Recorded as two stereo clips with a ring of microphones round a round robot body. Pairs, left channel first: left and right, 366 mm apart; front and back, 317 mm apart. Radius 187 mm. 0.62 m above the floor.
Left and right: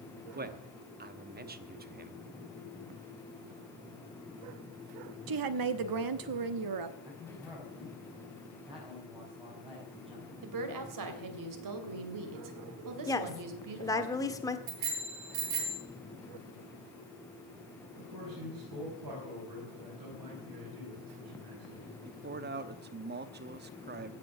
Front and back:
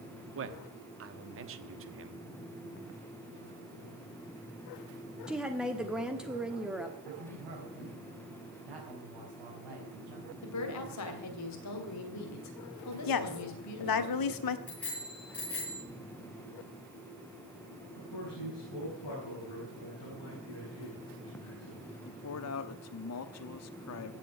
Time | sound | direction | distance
0.3 | a man speaking | 145° right | 1.2 m
5.3 | a woman speaking | 95° right | 1.3 m
7.0 | a man speaking | straight behind | 5 m
10.4 | a woman speaking | 50° right | 2.5 m
13.1 | a woman speaking | 10° left | 1.5 m
14.7 | a bicycle bell | 85° right | 8 m
17.9 | a man speaking | 50° right | 5 m
22.1 | a man speaking | 30° right | 0.8 m